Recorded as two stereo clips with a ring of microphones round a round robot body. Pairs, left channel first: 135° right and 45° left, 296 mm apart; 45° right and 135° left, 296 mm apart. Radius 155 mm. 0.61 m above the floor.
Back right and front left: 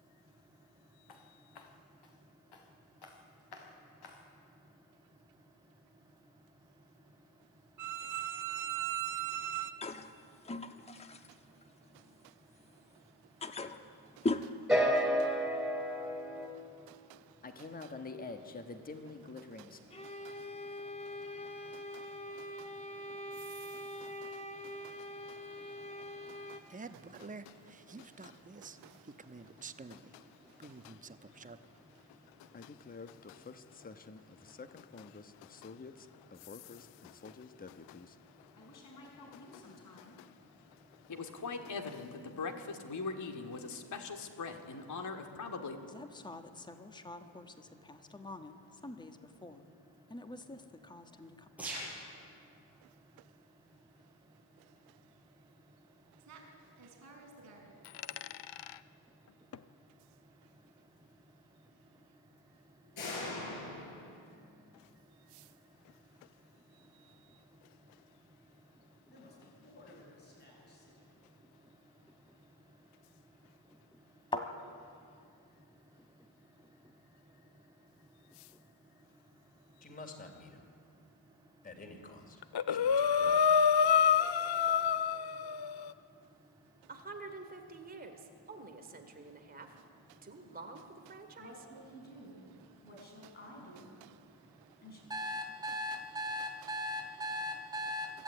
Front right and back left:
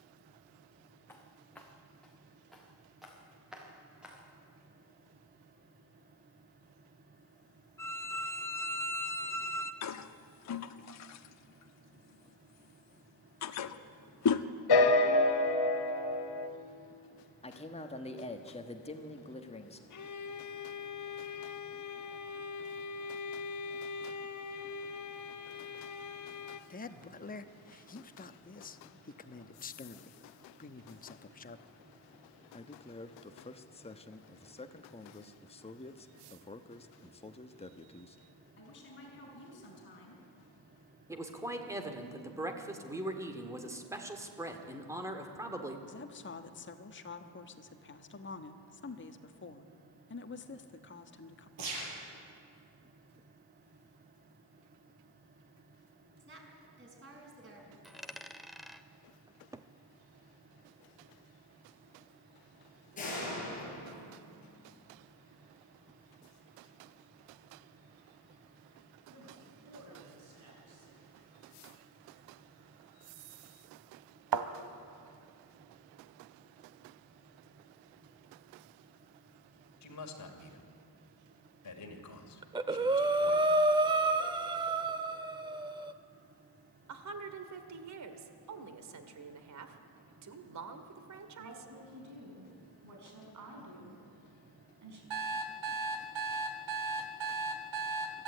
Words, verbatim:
I came out on the edge of the dimly glittering space. Dad Butler, you stop this, he commanded sternly, bringing himself up sharply. I declare the first session of the Second Congress of Soviets, of Workers, and Soldiers' Deputies. I wish I might help you sometime. It was quite evident that the breakfast we were eating was a special spread in honor of probably... Zeb saw that several shod horses had passed along it some days before, and it was this that caused him to come. As far as the garden. You must not eat him at any cost. one hundred fifty years, only a century and a half. Too long for the franchise? What will you do? What shall I do? And she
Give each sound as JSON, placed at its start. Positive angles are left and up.
{"t": 1.1, "sound": "footsteps", "azimuth_deg": -130, "distance_m": 2.5}
{"t": 7.8, "sound": "a violin", "azimuth_deg": 35, "distance_m": 0.8}
{"t": 9.8, "sound": "a toilet flushing", "azimuth_deg": -70, "distance_m": 0.8}
{"t": 14.7, "sound": "a piano", "azimuth_deg": -45, "distance_m": 2.0}
{"t": 17.4, "sound": "a man speaking", "azimuth_deg": -100, "distance_m": 1.2}
{"t": 19.9, "sound": "a violin", "azimuth_deg": -65, "distance_m": 1.1}
{"t": 26.7, "sound": "a man speaking", "azimuth_deg": -5, "distance_m": 0.8}
{"t": 32.5, "sound": "a man speaking", "azimuth_deg": -100, "distance_m": 0.9}
{"t": 38.6, "sound": "a woman speaking", "azimuth_deg": -100, "distance_m": 5.5}
{"t": 41.1, "sound": "a man speaking", "azimuth_deg": -145, "distance_m": 1.9}
{"t": 45.9, "sound": "a woman speaking", "azimuth_deg": -65, "distance_m": 1.2}
{"t": 51.6, "sound": "a gunshot", "azimuth_deg": 130, "distance_m": 7.0}
{"t": 56.2, "sound": "a woman speaking", "azimuth_deg": 80, "distance_m": 5.0}
{"t": 57.8, "sound": "a dropped coin", "azimuth_deg": -135, "distance_m": 0.5}
{"t": 59.3, "sound": "a cupboard door", "azimuth_deg": -150, "distance_m": 0.6}
{"t": 63.0, "sound": "a door slam", "azimuth_deg": -110, "distance_m": 7.5}
{"t": 69.1, "sound": "a man speaking", "azimuth_deg": 165, "distance_m": 7.0}
{"t": 74.3, "sound": "a thud", "azimuth_deg": 150, "distance_m": 1.3}
{"t": 79.8, "sound": "a man speaking", "azimuth_deg": -75, "distance_m": 2.5}
{"t": 82.4, "sound": "breathing", "azimuth_deg": -150, "distance_m": 0.7}
{"t": 86.9, "sound": "a woman speaking", "azimuth_deg": 105, "distance_m": 1.9}
{"t": 91.4, "sound": "a woman speaking", "azimuth_deg": 165, "distance_m": 5.5}
{"t": 95.1, "sound": "an alarm clock", "azimuth_deg": 120, "distance_m": 2.0}